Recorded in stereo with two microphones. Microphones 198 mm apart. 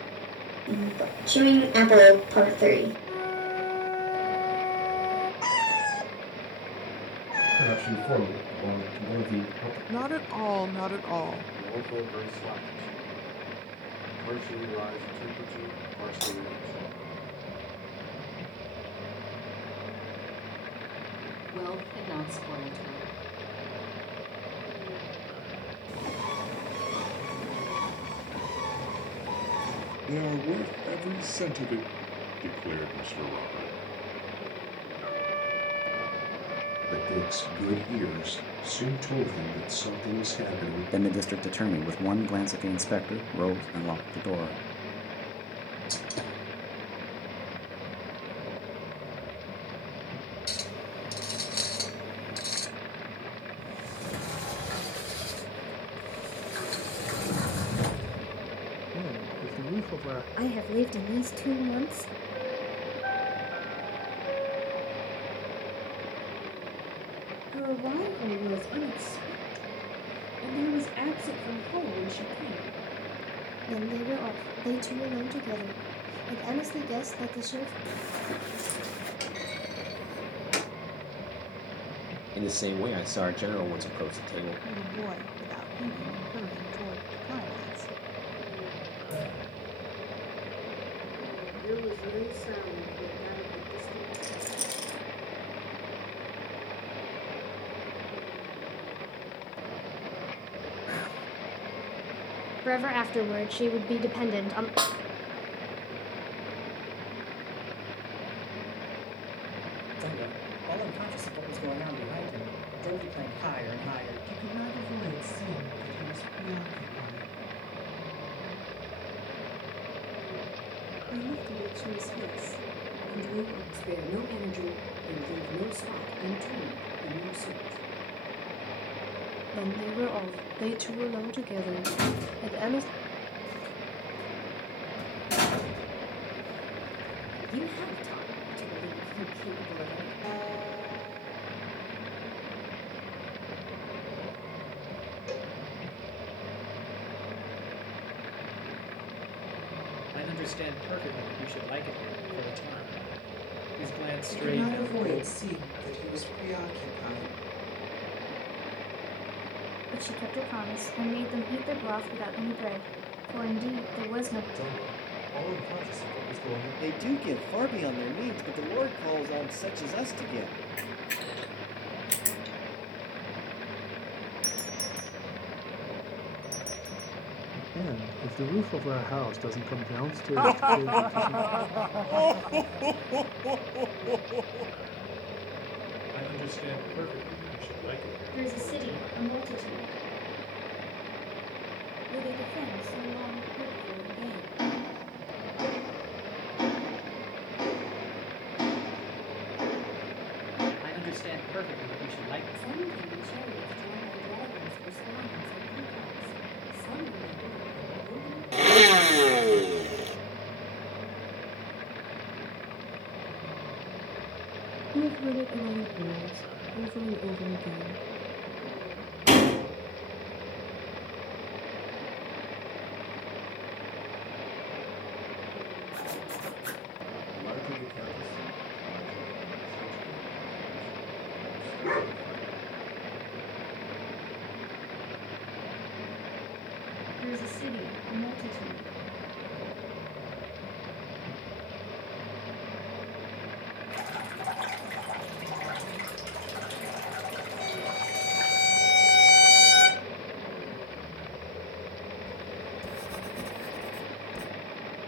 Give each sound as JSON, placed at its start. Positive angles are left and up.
{"t": 0.7, "sound": "chewing", "side_deg": -70, "distance_m": 0.6}
{"t": 3.1, "sound": "a flute", "side_deg": 20, "distance_m": 0.6}
{"t": 5.4, "sound": "a cat meowing", "side_deg": 20, "distance_m": 0.6}
{"t": 7.6, "sound": "a man speaking", "side_deg": 55, "distance_m": 6.0}
{"t": 9.9, "sound": "a woman speaking", "side_deg": 0, "distance_m": 0.5}
{"t": 11.6, "sound": "a man speaking", "side_deg": 25, "distance_m": 2.5}
{"t": 16.2, "sound": "breaking glass", "side_deg": 35, "distance_m": 4.0}
{"t": 21.5, "sound": "a woman speaking", "side_deg": -5, "distance_m": 2.5}
{"t": 25.9, "sound": "a bird", "side_deg": 65, "distance_m": 3.0}
{"t": 30.1, "sound": "a man speaking", "side_deg": -40, "distance_m": 1.3}
{"t": 35.0, "sound": "a trumpet", "side_deg": 85, "distance_m": 4.5}
{"t": 36.9, "sound": "a man speaking", "side_deg": 75, "distance_m": 5.5}
{"t": 40.9, "sound": "a man speaking", "side_deg": 10, "distance_m": 0.7}
{"t": 45.9, "sound": "a gunshot", "side_deg": 45, "distance_m": 1.8}
{"t": 50.5, "sound": "a clink", "side_deg": 50, "distance_m": 0.7}
{"t": 53.6, "sound": "a sliding door", "side_deg": 80, "distance_m": 4.5}
{"t": 58.9, "sound": "a man speaking", "side_deg": -5, "distance_m": 0.9}
{"t": 60.4, "sound": "a woman speaking", "side_deg": 45, "distance_m": 0.8}
{"t": 62.3, "sound": "a piano", "side_deg": 65, "distance_m": 4.5}
{"t": 67.5, "sound": "a woman speaking", "side_deg": -45, "distance_m": 1.2}
{"t": 73.7, "sound": "a woman speaking", "side_deg": -20, "distance_m": 1.5}
{"t": 77.8, "sound": "running footsteps", "side_deg": 80, "distance_m": 4.5}
{"t": 79.2, "sound": "a clunk", "side_deg": 60, "distance_m": 3.0}
{"t": 82.3, "sound": "a man speaking", "side_deg": -20, "distance_m": 0.9}
{"t": 84.6, "sound": "a woman speaking", "side_deg": -15, "distance_m": 0.8}
{"t": 89.1, "sound": "a pop", "side_deg": 15, "distance_m": 3.0}
{"t": 91.6, "sound": "a woman speaking", "side_deg": 70, "distance_m": 1.6}
{"t": 94.1, "sound": "a rattle", "side_deg": -20, "distance_m": 2.0}
{"t": 100.9, "sound": "whispering", "side_deg": 20, "distance_m": 0.6}
{"t": 102.7, "sound": "a woman speaking", "side_deg": -5, "distance_m": 0.8}
{"t": 104.8, "sound": "a snare drum", "side_deg": -25, "distance_m": 0.5}
{"t": 110.0, "sound": "a man speaking", "side_deg": -55, "distance_m": 1.5}
{"t": 114.3, "sound": "a woman speaking", "side_deg": 80, "distance_m": 6.0}
{"t": 121.1, "sound": "a woman speaking", "side_deg": -30, "distance_m": 1.7}
{"t": 123.7, "sound": "a woman speaking", "side_deg": -45, "distance_m": 1.5}
{"t": 129.5, "sound": "a woman speaking", "side_deg": -5, "distance_m": 1.1}
{"t": 131.8, "sound": "a door slam", "side_deg": 55, "distance_m": 5.0}
{"t": 137.5, "sound": "a woman speaking", "side_deg": 70, "distance_m": 2.0}
{"t": 140.2, "sound": "a guitar", "side_deg": 20, "distance_m": 1.4}
{"t": 145.3, "sound": "a cowbell", "side_deg": -15, "distance_m": 2.0}
{"t": 150.1, "sound": "a man speaking", "side_deg": 45, "distance_m": 1.4}
{"t": 154.3, "sound": "a woman speaking", "side_deg": 55, "distance_m": 6.0}
{"t": 159.9, "sound": "a woman speaking", "side_deg": -10, "distance_m": 1.5}
{"t": 164.6, "sound": "a man speaking", "side_deg": 40, "distance_m": 2.5}
{"t": 166.8, "sound": "a man speaking", "side_deg": 40, "distance_m": 0.9}
{"t": 170.8, "sound": "a camera shutter", "side_deg": 60, "distance_m": 2.0}
{"t": 174.4, "sound": "a doorbell", "side_deg": 25, "distance_m": 1.6}
{"t": 177.8, "sound": "a man speaking", "side_deg": 15, "distance_m": 0.7}
{"t": 180.4, "sound": "laughter", "side_deg": -15, "distance_m": 0.6}
{"t": 186.1, "sound": "a man speaking", "side_deg": 40, "distance_m": 2.5}
{"t": 188.3, "sound": "a woman speaking", "side_deg": 75, "distance_m": 6.0}
{"t": 192.1, "sound": "a woman speaking", "side_deg": -30, "distance_m": 1.5}
{"t": 194.6, "sound": "ticking", "side_deg": 20, "distance_m": 1.4}
{"t": 200.8, "sound": "a man speaking", "side_deg": 5, "distance_m": 2.0}
{"t": 202.6, "sound": "a woman speaking", "side_deg": 30, "distance_m": 3.5}
{"t": 208.5, "sound": "a blender", "side_deg": -35, "distance_m": 0.8}
{"t": 214.9, "sound": "a woman speaking", "side_deg": -10, "distance_m": 0.8}
{"t": 219.3, "sound": "a door slam", "side_deg": -40, "distance_m": 2.5}
{"t": 225.9, "sound": "a zipper", "side_deg": 70, "distance_m": 3.0}
{"t": 227.3, "sound": "a man speaking", "side_deg": 25, "distance_m": 3.5}
{"t": 231.8, "sound": "a dog barking", "side_deg": 65, "distance_m": 3.0}
{"t": 237.2, "sound": "a woman speaking", "side_deg": 70, "distance_m": 6.0}
{"t": 243.9, "sound": "dripping", "side_deg": 75, "distance_m": 4.0}
{"t": 247.6, "sound": "a violin", "side_deg": 70, "distance_m": 3.5}
{"t": 252.3, "sound": "writing", "side_deg": -10, "distance_m": 2.0}